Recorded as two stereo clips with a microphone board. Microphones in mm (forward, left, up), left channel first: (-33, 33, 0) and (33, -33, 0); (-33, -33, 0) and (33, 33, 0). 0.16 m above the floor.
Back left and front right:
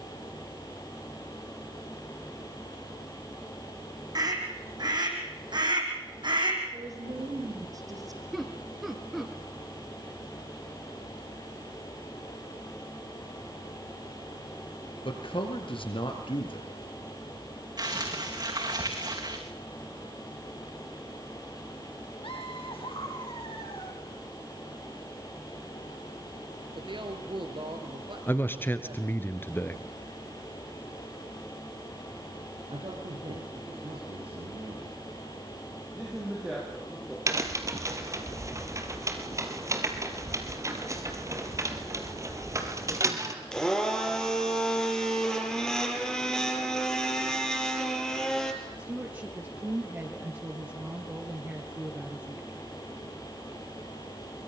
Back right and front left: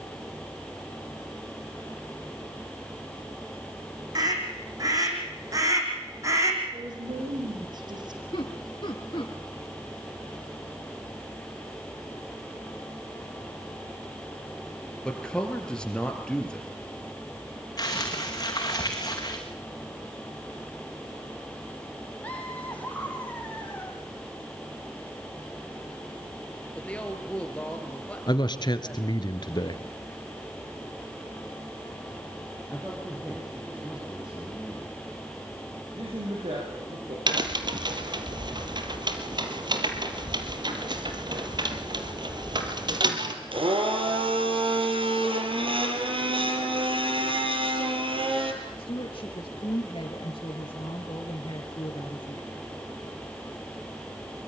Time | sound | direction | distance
4.2 | a scream | straight ahead | 8.5 m
6.7 | a woman speaking | 5° left | 8.5 m
8.3 | laughter | 135° right | 2.5 m
15.1 | a man speaking | 145° left | 4 m
17.8 | crumpling | 90° right | 5 m
22.2 | laughter | 150° left | 6.5 m
26.8 | a woman speaking | 60° right | 3.5 m
28.3 | a man speaking | 160° right | 2 m
32.7 | a man speaking | 35° right | 7.5 m
35.9 | a man speaking | 40° left | 8.5 m
37.3 | a crack | 10° left | 3 m
43.5 | a blender | 50° left | 4.5 m
48.8 | a woman speaking | 110° right | 2.5 m